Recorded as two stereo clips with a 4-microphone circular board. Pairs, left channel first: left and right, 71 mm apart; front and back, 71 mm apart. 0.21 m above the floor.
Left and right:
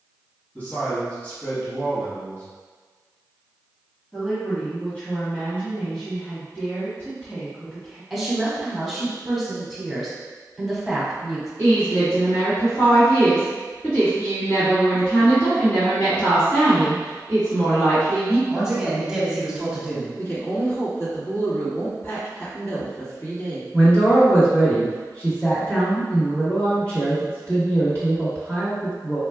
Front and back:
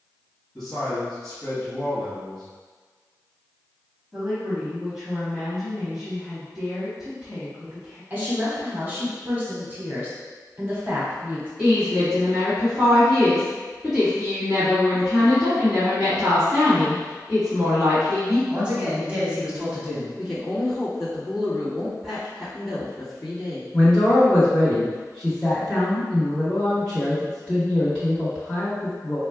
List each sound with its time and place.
0.6 s a man speaking: 75° left, 1.2 m
4.1 s a woman speaking: 110° left, 1.3 m
8.1 s a woman speaking: 175° right, 1.1 m
11.6 s a woman speaking: 95° left, 1.8 m
18.5 s a man speaking: 150° right, 0.9 m
20.2 s a woman speaking: 95° left, 1.8 m
23.7 s a man speaking: 75° left, 1.7 m